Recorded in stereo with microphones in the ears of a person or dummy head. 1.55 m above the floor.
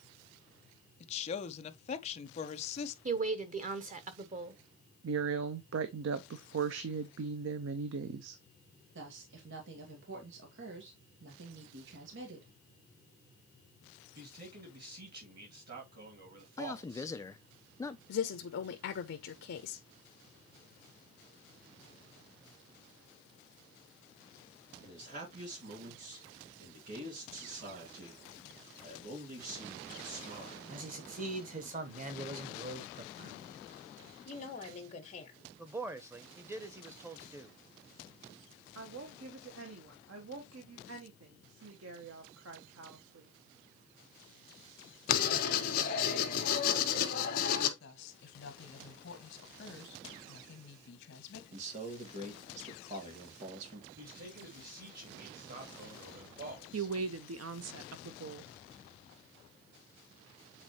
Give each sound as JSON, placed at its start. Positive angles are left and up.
{"t": 1.0, "sound": "a woman speaking", "side_deg": 40, "distance_m": 0.9}
{"t": 3.0, "sound": "a woman speaking", "side_deg": -40, "distance_m": 0.9}
{"t": 5.0, "sound": "a woman speaking", "side_deg": -75, "distance_m": 0.5}
{"t": 8.9, "sound": "a woman speaking", "side_deg": -70, "distance_m": 1.7}
{"t": 14.2, "sound": "a man speaking", "side_deg": -50, "distance_m": 2.5}
{"t": 16.6, "sound": "a man speaking", "side_deg": 15, "distance_m": 0.6}
{"t": 18.1, "sound": "a woman speaking", "side_deg": 60, "distance_m": 0.8}
{"t": 24.8, "sound": "a man speaking", "side_deg": -60, "distance_m": 2.5}
{"t": 30.7, "sound": "a man speaking", "side_deg": -40, "distance_m": 1.1}
{"t": 34.2, "sound": "a woman speaking", "side_deg": 40, "distance_m": 1.8}
{"t": 35.6, "sound": "a man speaking", "side_deg": -10, "distance_m": 0.7}
{"t": 38.8, "sound": "a woman speaking", "side_deg": -80, "distance_m": 1.3}
{"t": 45.1, "sound": "writing", "side_deg": 50, "distance_m": 1.5}
{"t": 47.8, "sound": "a woman speaking", "side_deg": 65, "distance_m": 1.9}
{"t": 51.5, "sound": "a man speaking", "side_deg": -45, "distance_m": 2.5}
{"t": 54.0, "sound": "a man speaking", "side_deg": -55, "distance_m": 2.5}
{"t": 56.7, "sound": "a woman speaking", "side_deg": -70, "distance_m": 0.6}